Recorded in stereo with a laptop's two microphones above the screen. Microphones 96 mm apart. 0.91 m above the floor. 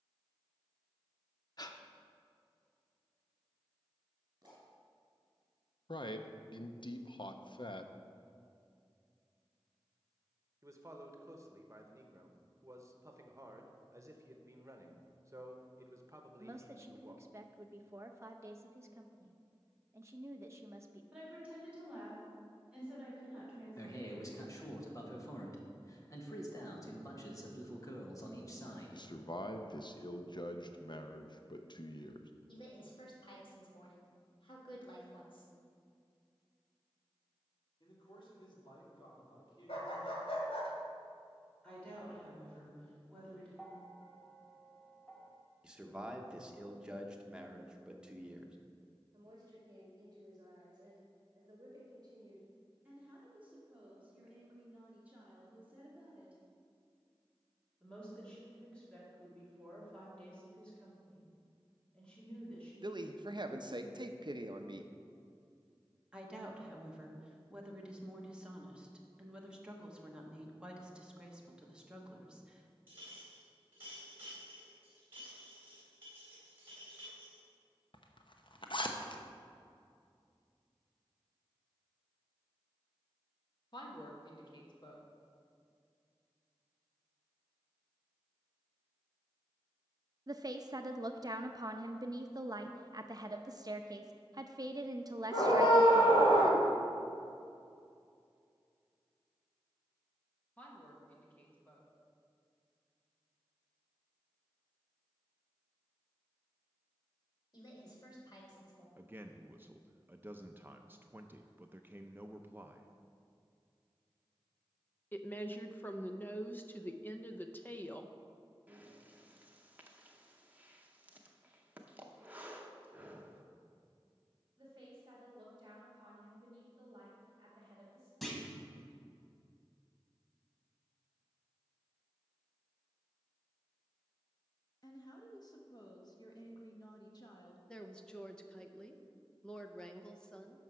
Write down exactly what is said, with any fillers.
Right, in deep hot fat. He was followed closely by the Negro, who was puffing hard as if he had been running, so it was The probably most that he she who could walked. expect would be four or five days of his company, and she knew that she must be. But I pretended to laugh and said I could not Her translate. hair was cut short above her forehead and frizzed out in bunches of little curls on each side. Survived this ill-judged marriage but two years. He lit his first pipe since morning. How good life was. In the course of his life, Dominique, he acknowledged that I doubt, however, whether it He survived this ill-judged marriage but two years. The moisture came into his eyes, and, as the women continued, And how do you suppose your angry, naughty child has said about it? the most that she could expect would be four or five days of his company, and she knew that she Billy, for heaven's sake, take pity on me. I doubt, however, whether it is more dishonest, and whether struggles were not made quite as disgraceful to the strugglers. Find word indicates both. The face that had looked down upon him beneath the light at the head of the staircase had faded into less striking form. Find word indicates both. He lit his first pipe since morning. Again he whistled, a dozen times, twenty, but there came no reply. It measured from the nose to the end of the tail. The face that had looked down upon him beneath the light at the head of the And how do you suppose your angry, naughty child There was George Kiteley, Lord Wrangle's son.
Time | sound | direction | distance
1.6 | breathing | 45° left (ahead or behind) | 0.6 m
4.4 | a pop | 40° right (ahead or behind) | 3.5 m
5.9 | a man speaking | 55° left (ahead or behind) | 0.7 m
10.6 | a man speaking | 30° right (ahead or behind) | 1.0 m
16.4 | a woman speaking | 30° right (ahead or behind) | 0.6 m
21.1 | a woman speaking | 15° right (ahead or behind) | 3 m
23.8 | a man speaking | 35° left (ahead or behind) | 1.3 m
28.9 | a man speaking | 50° left (ahead or behind) | 0.6 m
32.5 | a woman speaking | 60° left (ahead or behind) | 1.9 m
37.8 | a man speaking | 55° left (ahead or behind) | 2 m
39.7 | a dog barking | 75° left (ahead or behind) | 2.0 m
41.6 | a woman speaking | 10° left (ahead or behind) | 3 m
43.6 | a bell | 10° left (ahead or behind) | 0.8 m
45.6 | a man speaking | 10° right (ahead or behind) | 1.0 m
49.1 | a woman speaking | 45° right (ahead or behind) | 1.7 m
52.9 | a woman speaking | 15° right (ahead or behind) | 2.5 m
57.8 | a woman speaking | 10° left (ahead or behind) | 2.5 m
62.8 | a man speaking | 50° right (ahead or behind) | 0.6 m
66.1 | a woman speaking | 10° right (ahead or behind) | 1.0 m
72.9 | a clink | 20° right (ahead or behind) | 3.5 m
77.9 | a zipper | 55° left (ahead or behind) | 0.7 m
83.7 | a woman speaking | 50° left (ahead or behind) | 1.4 m
90.3 | a woman speaking | 40° right (ahead or behind) | 0.5 m
95.3 | a scream | 60° left (ahead or behind) | 2.0 m
100.6 | a woman speaking | 15° left (ahead or behind) | 1.3 m
107.5 | a woman speaking | 45° left (ahead or behind) | 3.5 m
109.0 | a man speaking | 20° right (ahead or behind) | 0.5 m
115.1 | a woman speaking | 20° left (ahead or behind) | 0.5 m
118.7 | breathing | 15° right (ahead or behind) | 0.6 m
124.6 | a woman speaking | 40° right (ahead or behind) | 1.8 m
128.2 | a clunk | centre (ahead or behind) | 1.5 m
134.8 | a woman speaking | 45° left (ahead or behind) | 1.4 m
137.7 | a woman speaking | 10° left (ahead or behind) | 0.6 m